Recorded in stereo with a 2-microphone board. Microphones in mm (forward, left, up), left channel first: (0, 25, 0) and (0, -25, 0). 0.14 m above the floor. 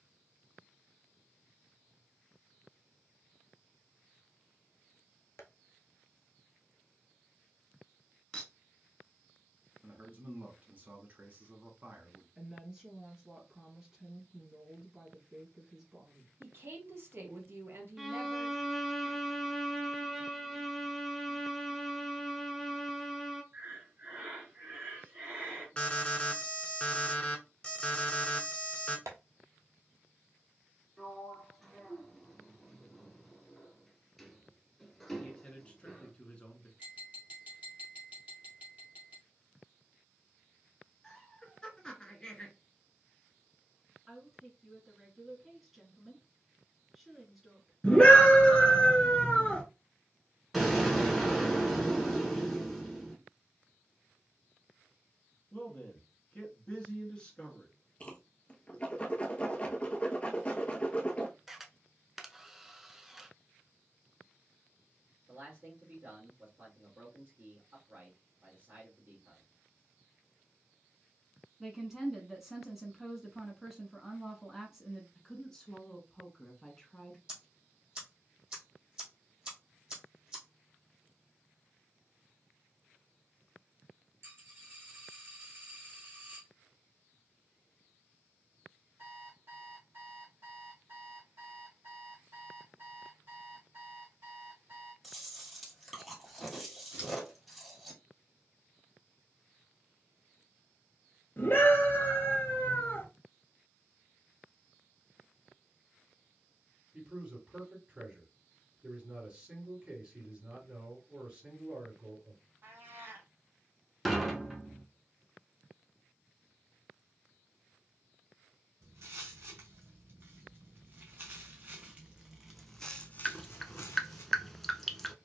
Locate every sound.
5.4 s tapping: 65° left (ahead or behind), 0.7 m
8.3 s a clink: 15° left (ahead or behind), 0.7 m
9.8 s a man speaking: 35° right (ahead or behind), 1.3 m
12.3 s a woman speaking: 15° right (ahead or behind), 2.5 m
16.4 s a woman speaking: 50° right (ahead or behind), 2 m
18.0 s a violin: 5° right (ahead or behind), 0.6 m
23.5 s breathing: 25° right (ahead or behind), 2.5 m
25.8 s an alarm: 20° left (ahead or behind), 1.1 m
29.1 s tapping: 75° right (ahead or behind), 1.0 m
31.0 s a sliding door: 5° left (ahead or behind), 0.9 m
35.2 s a man speaking: 20° left (ahead or behind), 1.2 m
36.8 s tapping: 35° right (ahead or behind), 2.5 m
41.0 s laughter: 15° left (ahead or behind), 1.5 m
44.1 s a woman speaking: 5° right (ahead or behind), 2 m
47.8 s a scream: 15° left (ahead or behind), 1.4 m
50.5 s an explosion: 5° right (ahead or behind), 1.6 m
55.5 s a man speaking: 20° left (ahead or behind), 1.5 m
58.0 s a whoosh: 25° left (ahead or behind), 1.0 m
61.5 s a camera shutter: 5° right (ahead or behind), 0.6 m
65.3 s a man speaking: 40° right (ahead or behind), 2.5 m
71.6 s a woman speaking: 5° right (ahead or behind), 1.1 m
75.2 s a woman speaking: 10° left (ahead or behind), 1.3 m
77.3 s ticking: 20° right (ahead or behind), 2 m
84.2 s a dropped coin: 55° right (ahead or behind), 3 m
89.0 s an alarm clock: 50° right (ahead or behind), 3 m
95.0 s chewing: 5° right (ahead or behind), 1.6 m
96.9 s scissors: 30° right (ahead or behind), 1.9 m
101.4 s a scream: 45° left (ahead or behind), 1.5 m
106.9 s a man speaking: 20° right (ahead or behind), 3 m
112.6 s a cat meowing: 45° right (ahead or behind), 1.2 m
114.0 s dishes clattering: centre (ahead or behind), 1.0 m
118.8 s footsteps: 55° right (ahead or behind), 2.5 m; by 124.2 s 70° left (ahead or behind), 0.9 m
123.2 s dripping: 5° left (ahead or behind), 0.5 m